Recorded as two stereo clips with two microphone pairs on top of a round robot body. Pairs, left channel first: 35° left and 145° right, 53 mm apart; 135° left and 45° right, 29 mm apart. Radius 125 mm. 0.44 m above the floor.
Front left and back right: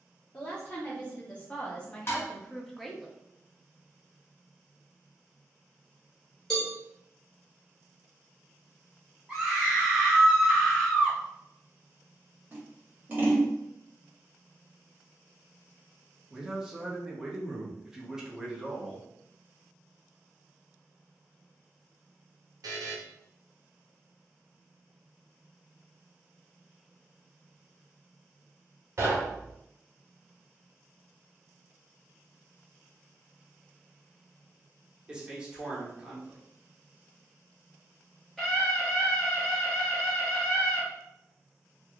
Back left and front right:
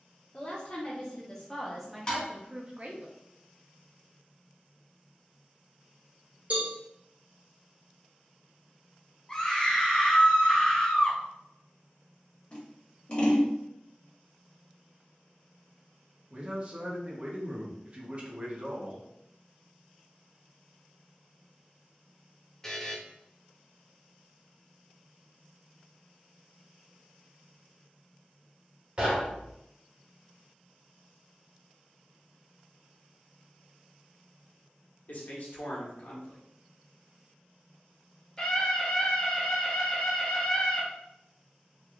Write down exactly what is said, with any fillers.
The last time I visited the spas, my health improved greatly. Wait outside in the waiting room if you wish to wait at all. His face torn with conflict.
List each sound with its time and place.
0.3 s a woman speaking: 85° left, 1.3 m; by 3.1 s 45° right, 0.9 m
2.1 s dishes clattering: 70° left, 1.7 m
6.5 s a cowbell: 40° right, 1.6 m
9.3 s a scream: 135° left, 1.0 m
12.5 s scissors: 160° left, 1.6 m
16.3 s a man speaking: 60° right, 1.1 m
22.6 s a buzzer: 150° right, 0.6 m
29.0 s knocking: 105° right, 1.4 m
35.1 s a man speaking: 135° left, 1.3 m
38.4 s a scream: 90° left, 1.3 m